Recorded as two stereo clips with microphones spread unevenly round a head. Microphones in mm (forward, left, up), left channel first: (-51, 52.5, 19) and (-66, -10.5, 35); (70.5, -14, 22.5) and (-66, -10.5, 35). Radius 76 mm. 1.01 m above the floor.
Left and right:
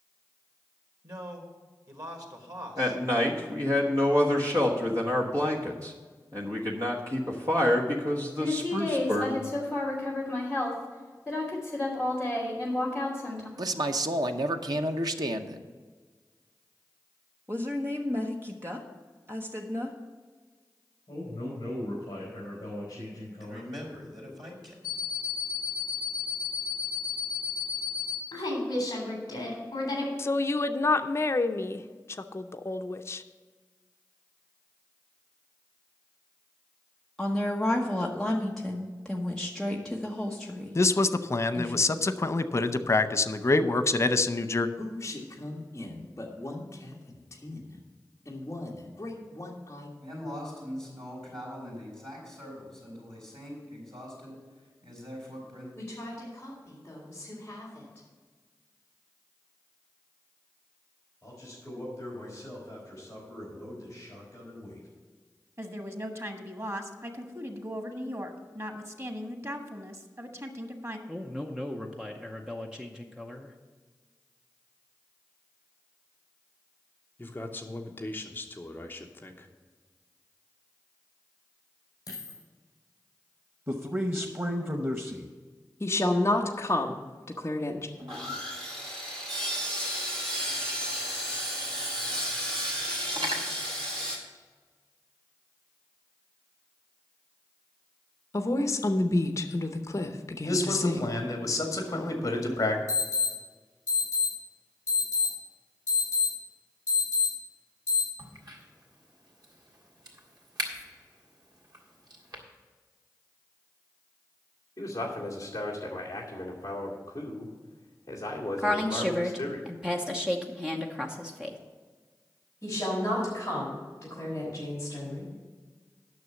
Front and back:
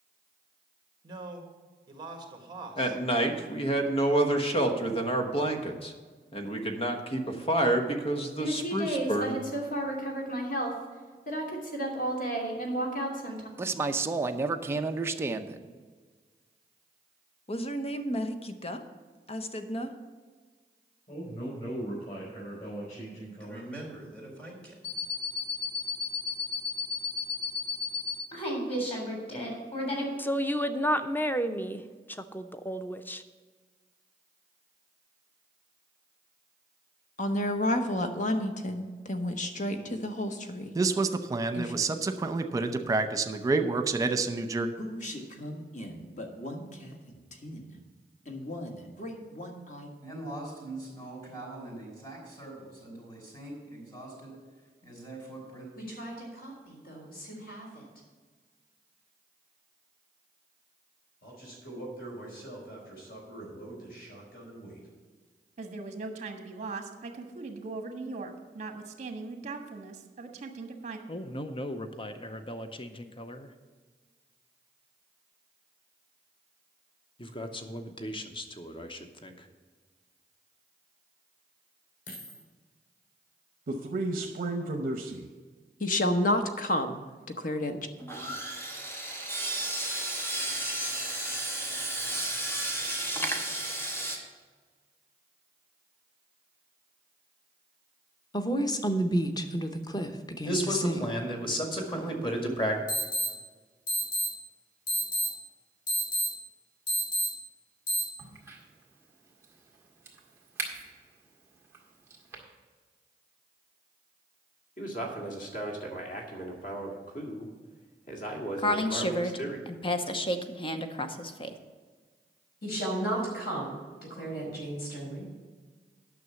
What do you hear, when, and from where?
1.0 s a man speaking: 125° right, 1.9 m
2.8 s a man speaking: 45° right, 1.2 m
8.4 s a woman speaking: 15° right, 2.5 m
13.6 s a man speaking: 110° right, 0.7 m
17.5 s a woman speaking: 35° right, 0.9 m
21.1 s a man speaking: 35° left, 5 m
23.4 s a man speaking: 80° right, 4 m
24.8 s an alarm clock: 70° left, 1.5 m
28.3 s a woman speaking: 45° left, 3.5 m
30.2 s a woman speaking: 70° left, 0.6 m
37.2 s a woman speaking: straight ahead, 1.1 m
40.8 s a man speaking: 110° left, 0.7 m
44.8 s a man speaking: 30° left, 1.7 m
50.0 s a man speaking: 65° right, 5.5 m
55.8 s a woman speaking: 5° left, 4 m
61.2 s a man speaking: 5° left, 4.5 m
65.6 s a woman speaking: 145° right, 1.4 m
71.1 s a man speaking: 10° right, 0.6 m
77.2 s a man speaking: 35° left, 0.9 m
82.1 s a dropped coin: 35° left, 5 m
83.7 s a man speaking: 160° right, 0.9 m
85.8 s a woman speaking: 20° left, 0.9 m
88.0 s sawing: 70° right, 2 m
93.2 s cutlery clinking: 75° right, 1.0 m
98.3 s a woman speaking: 55° left, 0.9 m
100.5 s a man speaking: 50° left, 1.9 m
102.9 s an alarm: 15° left, 5.5 m
108.2 s a crack: 110° right, 1.9 m
114.8 s a man speaking: 25° left, 2 m
118.6 s a woman speaking: 10° right, 0.9 m
122.6 s a woman speaking: 5° left, 5 m